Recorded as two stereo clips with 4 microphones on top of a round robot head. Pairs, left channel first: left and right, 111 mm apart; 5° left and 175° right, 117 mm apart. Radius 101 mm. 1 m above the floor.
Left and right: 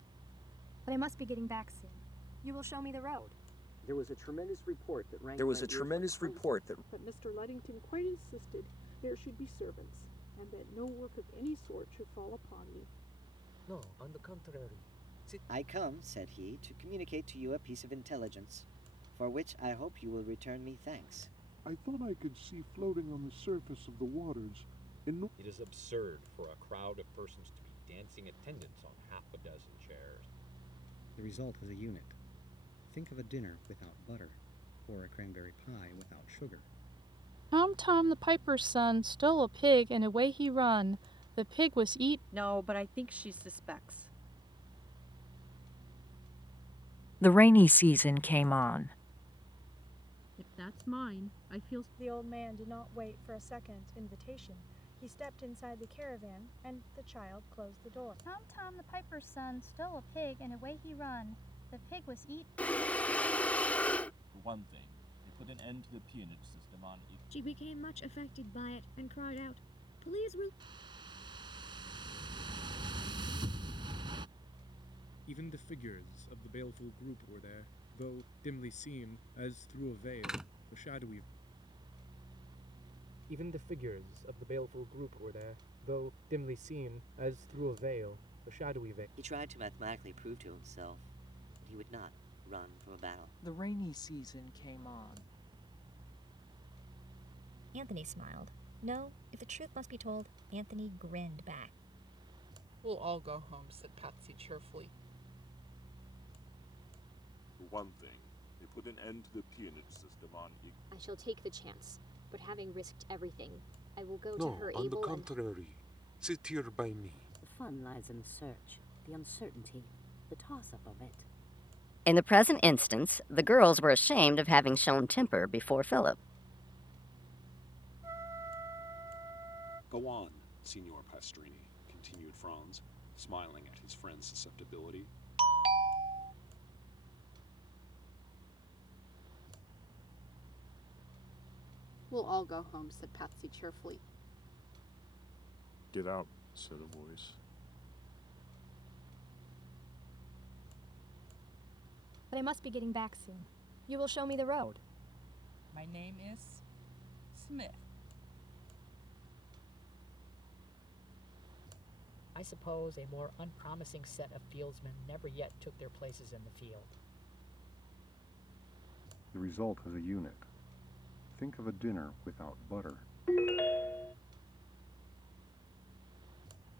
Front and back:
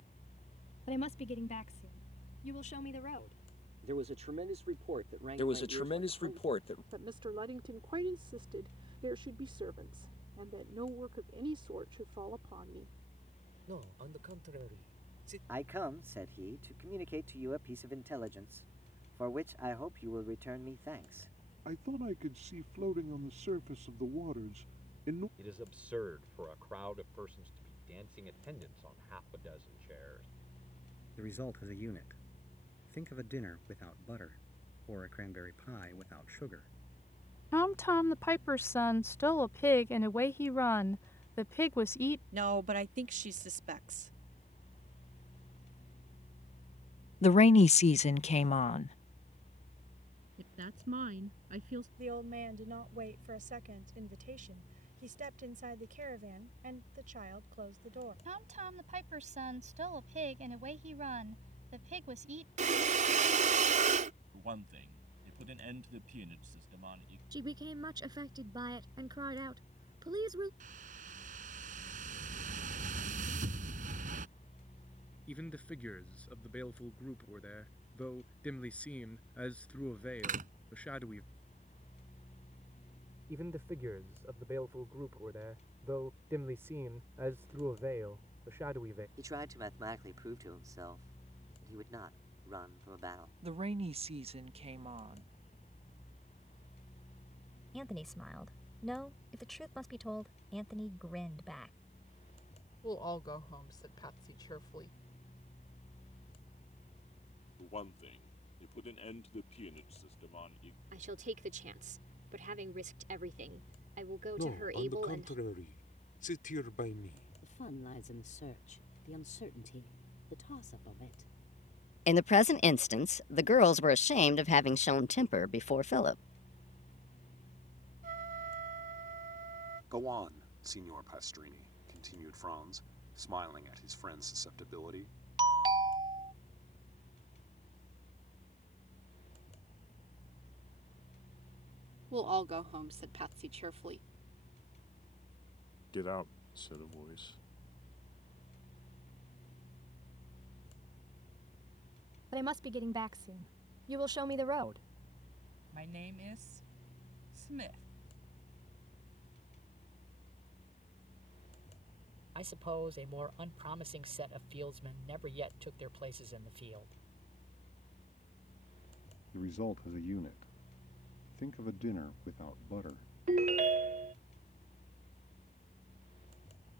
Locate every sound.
0.9 s a woman speaking: 30° right; by 3.4 s 25° right
3.8 s a man speaking: 160° left
5.4 s a man speaking: 30° left
6.9 s a woman speaking: 140° left
13.7 s a man speaking: 175° left
15.5 s a man speaking: 100° right
21.6 s a man speaking: 140° right
25.4 s a man speaking: 95° right
31.2 s a man speaking: 75° left
37.5 s a woman speaking: 60° right
42.3 s a woman speaking: 170° right
47.2 s a woman speaking: 15° left
50.4 s a woman speaking: straight behind
52.0 s a woman speaking: 175° right
58.2 s a woman speaking: 165° left
62.6 s breathing: 170° left
64.3 s a man speaking: 150° right
67.3 s a woman speaking: 130° left
70.6 s a whoosh: 150° right
75.3 s a man speaking: 85° left
80.2 s a door slam: 175° right
83.3 s a man speaking: 100° right
89.2 s a man speaking: 110° right
93.4 s a woman speaking: 150° left
97.7 s a woman speaking: 85° right
102.8 s a woman speaking: 60° right
107.6 s a man speaking: 35° left
110.9 s a woman speaking: 150° right
114.4 s a man speaking: 5° right
117.4 s a woman speaking: 15° left
122.1 s a woman speaking: 15° left
128.0 s a trumpet: 160° right
129.9 s a man speaking: 125° left
135.4 s a doorbell: 125° right
142.1 s a woman speaking: 155° left
145.9 s a man speaking: 50° left
152.3 s a woman speaking: 130° right
155.7 s a woman speaking: 140° right
162.3 s a man speaking: 145° left
169.3 s a man speaking: 20° left
173.3 s a ringtone: 165° left